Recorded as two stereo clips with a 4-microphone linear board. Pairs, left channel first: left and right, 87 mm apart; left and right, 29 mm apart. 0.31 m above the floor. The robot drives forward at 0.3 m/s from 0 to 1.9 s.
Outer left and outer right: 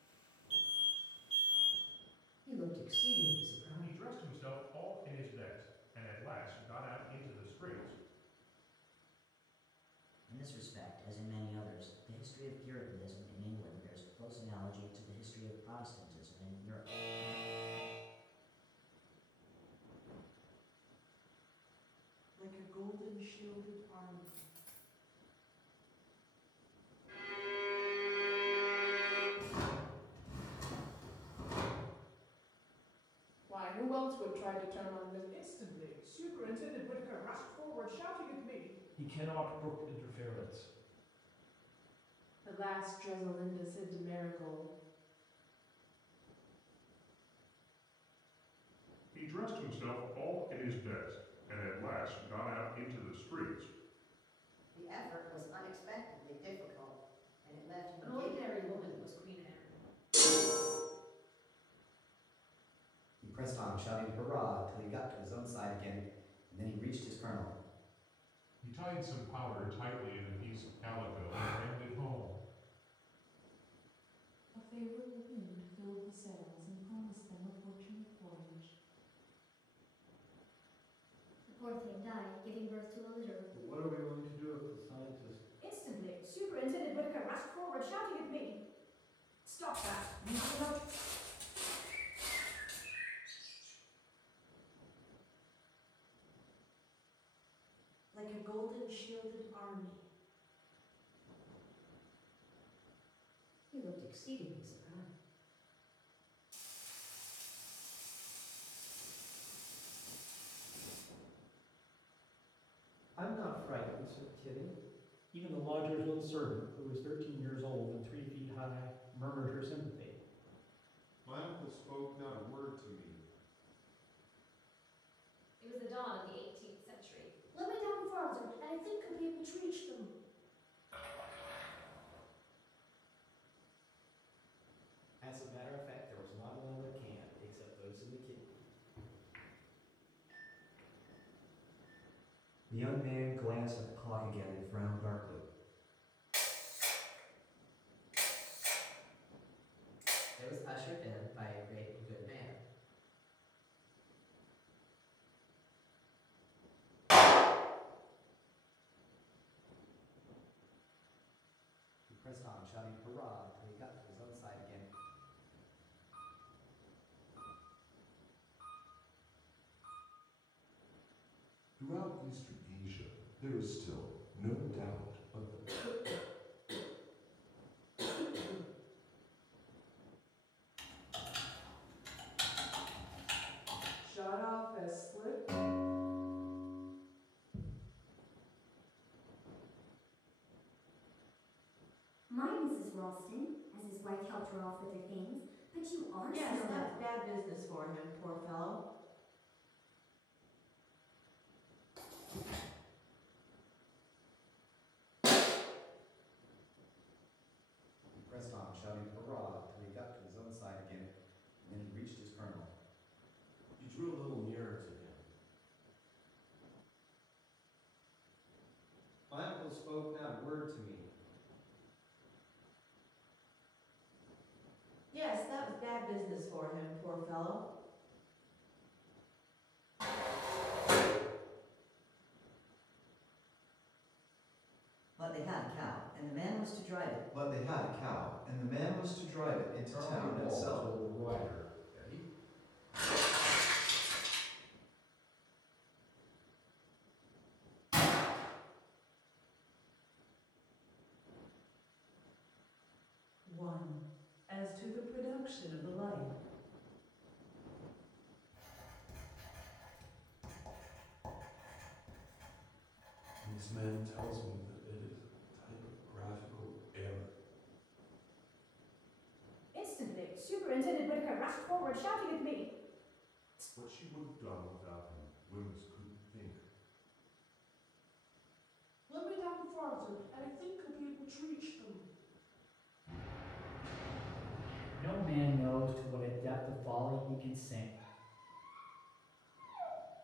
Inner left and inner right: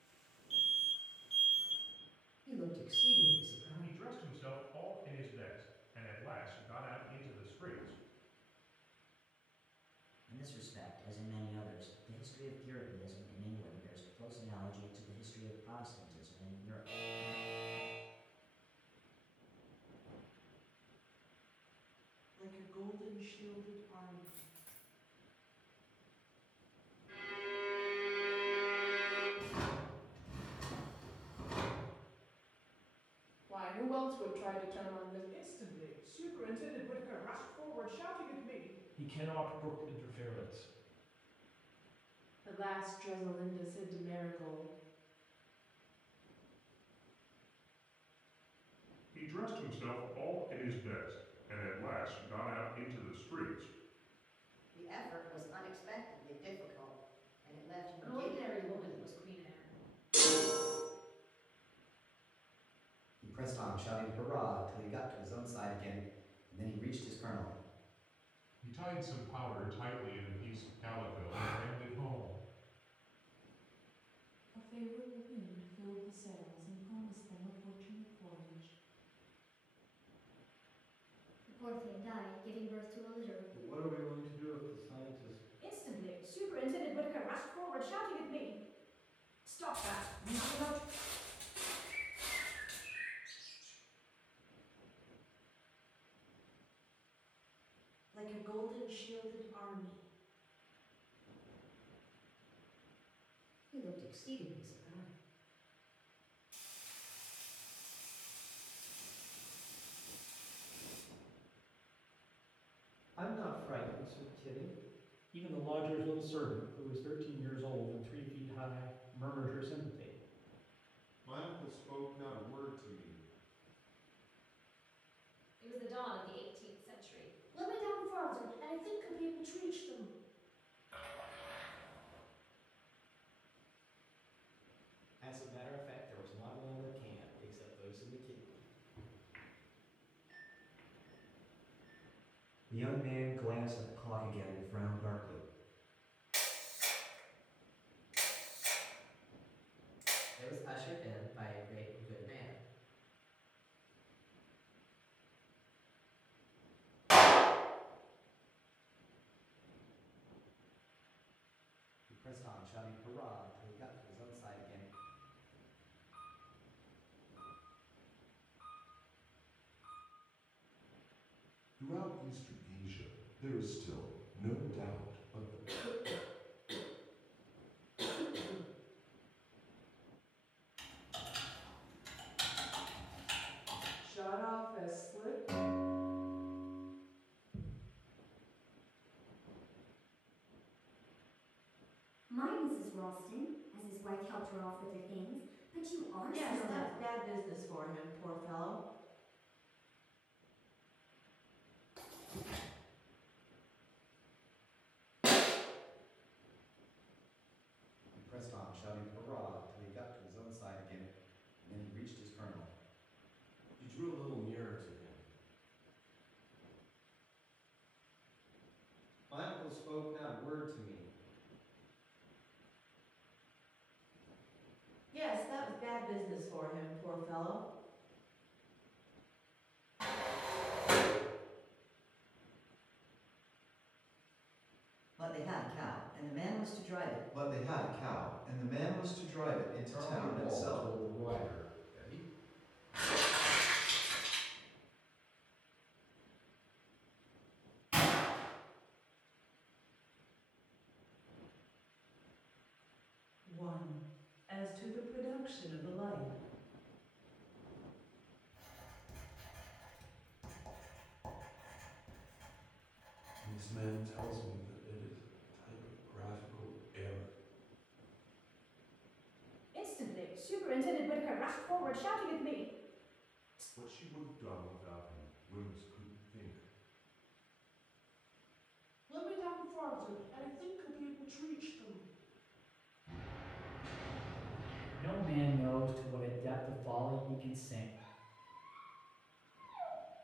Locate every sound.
0.5 s an alarm: centre (ahead or behind), 1.1 m
2.5 s a woman speaking: 15° right (ahead or behind), 1.0 m
3.8 s a man speaking: 30° left (ahead or behind), 1.2 m
10.3 s a man speaking: 5° left (ahead or behind), 0.9 m
16.9 s a buzzer: 70° right (ahead or behind), 1.3 m
22.4 s a woman speaking: 30° right (ahead or behind), 1.7 m
24.2 s a dropped coin: 75° right (ahead or behind), 0.9 m
27.1 s a violin: 30° right (ahead or behind), 1.9 m
29.4 s a drawer: 35° left (ahead or behind), 0.8 m
33.5 s a woman speaking: 20° left (ahead or behind), 1.0 m
35.3 s a woman speaking: 40° right (ahead or behind), 1.3 m
39.0 s a woman speaking: 20° left (ahead or behind), 1.3 m
42.5 s a woman speaking: 25° left (ahead or behind), 1.2 m
49.1 s a man speaking: 5° right (ahead or behind), 0.9 m
54.7 s a woman speaking: 45° right (ahead or behind), 1.9 m
58.0 s a woman speaking: 25° right (ahead or behind), 1.1 m
60.1 s a chime: 65° right (ahead or behind), 0.7 m
63.2 s a man speaking: 25° right (ahead or behind), 1.2 m
68.6 s a man speaking: 5° left (ahead or behind), 1.6 m
71.3 s a gasp: 20° left (ahead or behind), 0.9 m
74.5 s a woman speaking: 15° right (ahead or behind), 1.6 m
81.5 s a woman speaking: 5° left (ahead or behind), 0.9 m
83.5 s a man speaking: 15° right (ahead or behind), 1.9 m
85.6 s a woman speaking: 20° left (ahead or behind), 1.3 m
89.7 s footsteps: 5° left (ahead or behind), 1.0 m; by 92.8 s 75° right (ahead or behind), 1.5 m
91.8 s a bird: 15° right (ahead or behind), 2.0 m
98.1 s a woman speaking: 35° right (ahead or behind), 1.1 m
103.7 s a woman speaking: 10° left (ahead or behind), 1.0 m
106.5 s frying: 70° right (ahead or behind), 1.1 m
113.2 s a man speaking: 40° right (ahead or behind), 1.9 m
115.3 s a man speaking: 35° right (ahead or behind), 1.2 m
121.2 s a man speaking: 10° left (ahead or behind), 1.0 m
125.6 s a woman speaking: 15° left (ahead or behind), 0.9 m
127.5 s a woman speaking: 20° right (ahead or behind), 1.5 m
130.9 s a splash: 60° right (ahead or behind), 1.2 m
135.2 s a man speaking: 25° left (ahead or behind), 1.0 m
138.5 s a microwave: 20° left (ahead or behind), 1.0 m
142.7 s a man speaking: 50° right (ahead or behind), 1.7 m
146.3 s a camera shutter: 5° left (ahead or behind), 1.4 m
150.4 s a man speaking: centre (ahead or behind), 1.1 m
157.1 s a clap: 10° right (ahead or behind), 0.7 m
162.1 s a man speaking: 5° left (ahead or behind), 1.3 m
164.9 s a camera shutter: 30° right (ahead or behind), 1.1 m
171.8 s a man speaking: 5° left (ahead or behind), 1.3 m
175.7 s a cough: 50° right (ahead or behind), 1.6 m
180.8 s typing on a keyboard: 5° left (ahead or behind), 0.7 m
184.0 s a woman speaking: 25° left (ahead or behind), 1.2 m
185.5 s a guitar: 10° left (ahead or behind), 0.8 m
187.5 s a thud: 60° right (ahead or behind), 0.7 m
192.3 s a woman speaking: 10° left (ahead or behind), 1.7 m
196.3 s a woman speaking: 20° left (ahead or behind), 0.9 m
202.0 s writing: 75° right (ahead or behind), 0.9 m
205.2 s a snare drum: 55° right (ahead or behind), 0.7 m
208.2 s a man speaking: 35° right (ahead or behind), 1.0 m
213.8 s a man speaking: 15° right (ahead or behind), 1.3 m
219.3 s a man speaking: 15° right (ahead or behind), 1.0 m
225.1 s a woman speaking: 60° right (ahead or behind), 1.9 m
230.0 s a sliding door: 55° right (ahead or behind), 0.7 m
235.2 s a man speaking: 30° right (ahead or behind), 1.1 m
237.3 s a man speaking: 20° right (ahead or behind), 1.5 m
239.9 s a man speaking: 10° right (ahead or behind), 1.0 m
241.3 s crumpling: 65° right (ahead or behind), 1.4 m
247.9 s a gunshot: 65° right (ahead or behind), 2.0 m
253.4 s a woman speaking: 45° right (ahead or behind), 1.9 m
258.5 s writing: 10° right (ahead or behind), 0.7 m
263.4 s a man speaking: 20° right (ahead or behind), 1.4 m
269.7 s a woman speaking: 30° left (ahead or behind), 1.1 m
273.8 s a man speaking: 25° left (ahead or behind), 1.3 m
279.1 s a woman speaking: 40° right (ahead or behind), 1.8 m
283.1 s an explosion: 20° left (ahead or behind), 1.4 m
285.0 s a man speaking: 15° left (ahead or behind), 0.9 m
288.0 s a squeak: 70° right (ahead or behind), 1.5 m